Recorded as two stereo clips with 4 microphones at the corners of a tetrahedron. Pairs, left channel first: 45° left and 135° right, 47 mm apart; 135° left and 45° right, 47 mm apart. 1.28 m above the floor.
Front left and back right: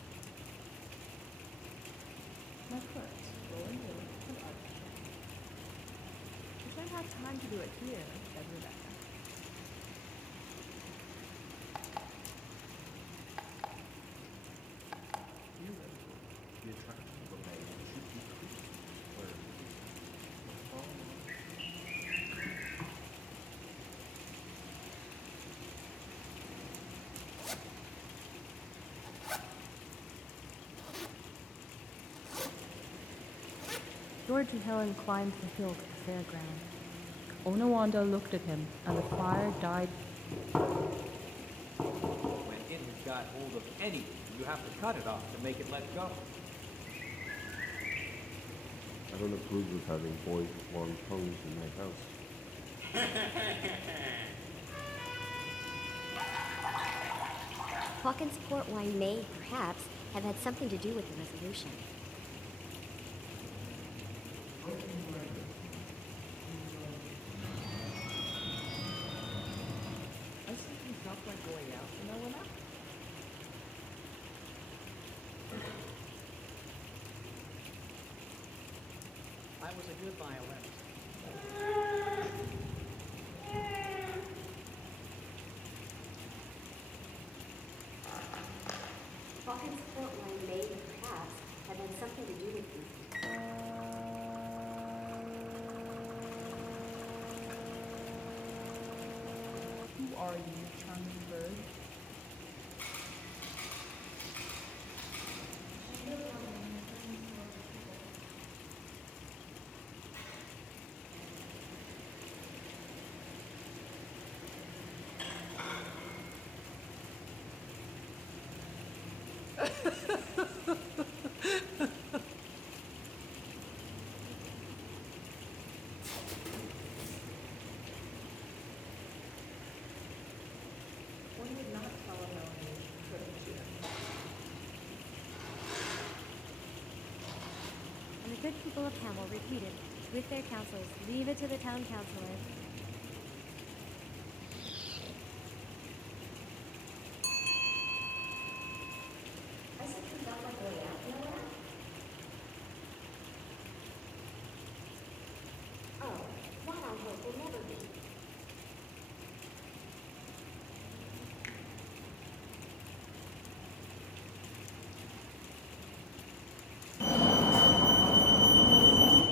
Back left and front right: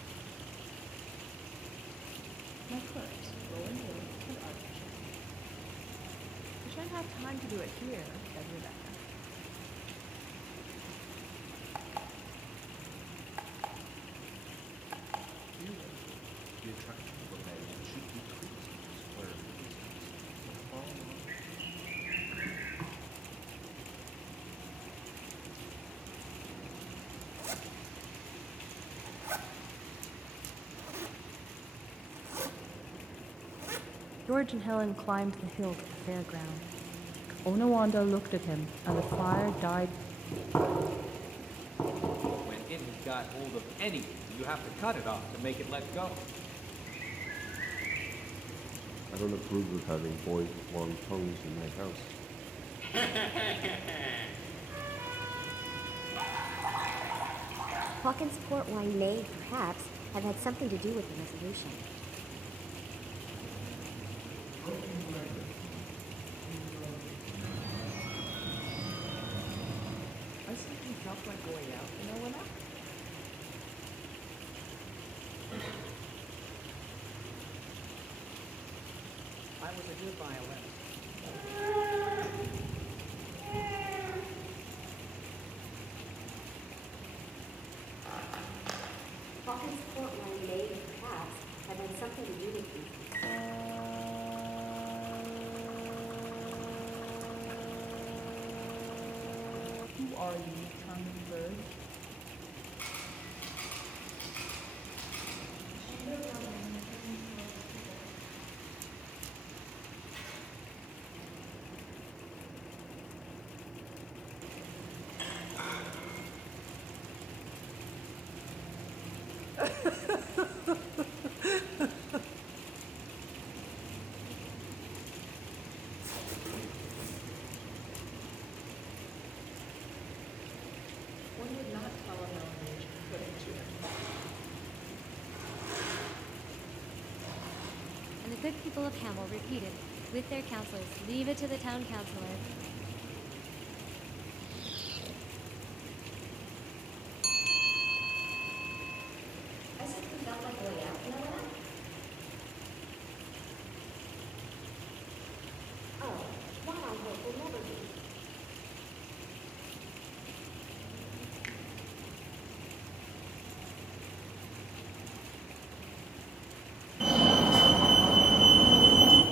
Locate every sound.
2.7 s a woman speaking: 30° left, 2.5 m
6.7 s a woman speaking: 25° left, 0.8 m
11.8 s an alarm clock: 70° right, 1.3 m
15.6 s a man speaking: 130° right, 2.5 m
21.3 s a bird: 35° right, 2.5 m
27.4 s a zipper: 40° right, 1.2 m
34.3 s a woman speaking: 35° left, 0.6 m
37.5 s a woman speaking: 170° left, 0.7 m
38.9 s knocking: 130° left, 7 m
42.5 s a man speaking: 170° right, 1.5 m
46.9 s a bird: 115° left, 6.5 m
49.1 s a man speaking: 60° left, 0.7 m
52.8 s laughter: 165° right, 2.5 m
54.6 s a trumpet: 50° right, 3.5 m
56.1 s dripping: 50° right, 6.5 m
58.0 s a woman speaking: 45° right, 0.7 m
64.5 s a man speaking: 100° left, 9.5 m
67.2 s a phone ringing: 45° right, 7.5 m
70.5 s a woman speaking: 95° left, 2 m
75.5 s a cough: 40° left, 6.5 m
79.6 s a man speaking: 70° right, 1.6 m
81.1 s a cat meowing: 25° right, 4.5 m
88.0 s a squeak: 50° left, 5 m
89.5 s a woman speaking: 175° left, 3.5 m
93.1 s a microwave: 145° left, 0.8 m
100.0 s a woman speaking: 135° left, 1.5 m
102.8 s a camera shutter: 90° left, 9.5 m
105.7 s a woman speaking: 160° right, 6.5 m
110.1 s writing: 55° left, 8 m
115.1 s dishes clattering: 100° left, 8 m
119.6 s a giggle: 45° right, 0.7 m
126.0 s tape being pulled: 40° right, 5 m
131.4 s a woman speaking: 150° right, 3 m
133.8 s crushing: 35° right, 7 m
138.2 s a woman speaking: 45° left, 0.6 m
144.4 s a squeak: 90° right, 0.6 m
147.2 s a bell: 35° left, 1.8 m
149.8 s a woman speaking: 145° right, 5.5 m
156.0 s a woman speaking: straight ahead, 4 m
161.4 s a finger snap: 75° left, 1.8 m
167.0 s a fire alarm: 35° left, 3.5 m